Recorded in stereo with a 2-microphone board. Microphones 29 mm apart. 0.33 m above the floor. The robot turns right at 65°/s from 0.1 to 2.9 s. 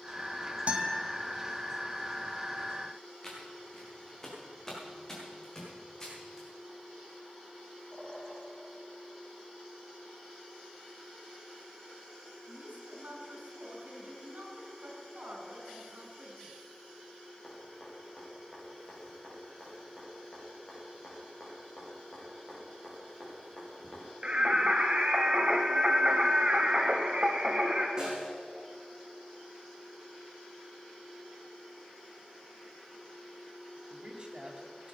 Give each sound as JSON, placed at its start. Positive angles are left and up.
{"t": 0.7, "sound": "a guitar", "side_deg": -50, "distance_m": 2.0}
{"t": 3.2, "sound": "footsteps", "side_deg": 20, "distance_m": 5.0}
{"t": 7.9, "sound": "a bird", "side_deg": 45, "distance_m": 4.0}
{"t": 12.5, "sound": "a woman speaking", "side_deg": -70, "distance_m": 3.5}
{"t": 17.4, "sound": "dripping", "side_deg": 35, "distance_m": 7.5}
{"t": 24.2, "sound": "singing", "side_deg": -35, "distance_m": 1.5}
{"t": 28.0, "sound": "a snare drum", "side_deg": -25, "distance_m": 5.5}
{"t": 33.9, "sound": "a man speaking", "side_deg": -30, "distance_m": 2.0}